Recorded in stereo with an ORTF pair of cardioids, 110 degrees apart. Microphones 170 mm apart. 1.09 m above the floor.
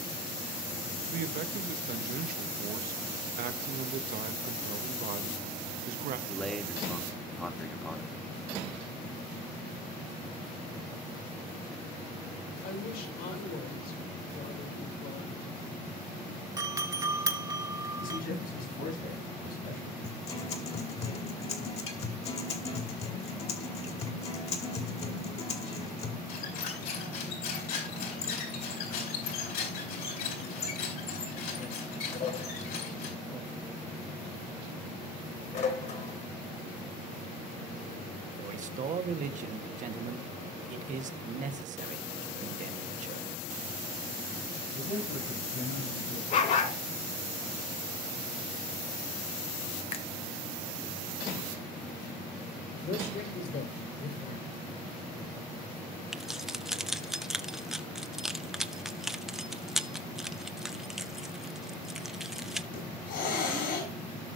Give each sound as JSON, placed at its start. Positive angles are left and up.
{"t": 1.1, "sound": "a man speaking", "azimuth_deg": -65, "distance_m": 1.1}
{"t": 6.3, "sound": "a man speaking", "azimuth_deg": 0, "distance_m": 1.6}
{"t": 12.6, "sound": "a woman speaking", "azimuth_deg": 70, "distance_m": 3.5}
{"t": 16.6, "sound": "a doorbell", "azimuth_deg": -25, "distance_m": 1.5}
{"t": 18.0, "sound": "a man speaking", "azimuth_deg": 70, "distance_m": 7.5}
{"t": 20.0, "sound": "a guitar", "azimuth_deg": 40, "distance_m": 2.5}
{"t": 26.3, "sound": "a squeak", "azimuth_deg": 70, "distance_m": 4.0}
{"t": 32.1, "sound": "dishes clattering", "azimuth_deg": 50, "distance_m": 3.5}
{"t": 38.4, "sound": "a man speaking", "azimuth_deg": -50, "distance_m": 1.4}
{"t": 44.7, "sound": "a man speaking", "azimuth_deg": 70, "distance_m": 6.5}
{"t": 46.3, "sound": "a dog barking", "azimuth_deg": 55, "distance_m": 3.0}
{"t": 49.9, "sound": "a finger snap", "azimuth_deg": 35, "distance_m": 1.0}
{"t": 52.8, "sound": "a man speaking", "azimuth_deg": 60, "distance_m": 4.0}
{"t": 56.1, "sound": "keys jangling", "azimuth_deg": 0, "distance_m": 0.7}
{"t": 62.7, "sound": "a hiss", "azimuth_deg": 70, "distance_m": 7.5}